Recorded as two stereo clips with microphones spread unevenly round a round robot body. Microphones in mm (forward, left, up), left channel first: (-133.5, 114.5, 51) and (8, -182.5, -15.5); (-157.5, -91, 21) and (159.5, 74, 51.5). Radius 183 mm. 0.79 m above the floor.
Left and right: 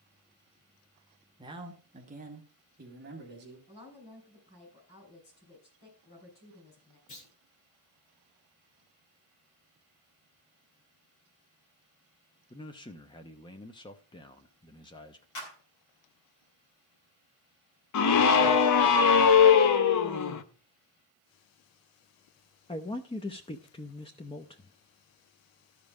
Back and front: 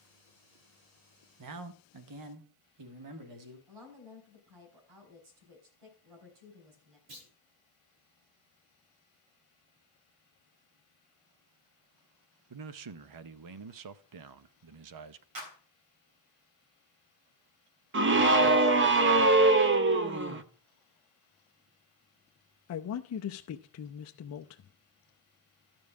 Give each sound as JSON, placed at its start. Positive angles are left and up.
{"t": 1.4, "sound": "a man speaking", "azimuth_deg": 0, "distance_m": 0.9}
{"t": 3.7, "sound": "a woman speaking", "azimuth_deg": 50, "distance_m": 5.0}
{"t": 7.1, "sound": "a clunk", "azimuth_deg": 70, "distance_m": 7.5}
{"t": 12.5, "sound": "a man speaking", "azimuth_deg": 30, "distance_m": 0.6}
{"t": 15.3, "sound": "a clap", "azimuth_deg": 70, "distance_m": 4.0}
{"t": 17.9, "sound": "a scream", "azimuth_deg": 80, "distance_m": 0.7}
{"t": 22.7, "sound": "a man speaking", "azimuth_deg": -165, "distance_m": 0.6}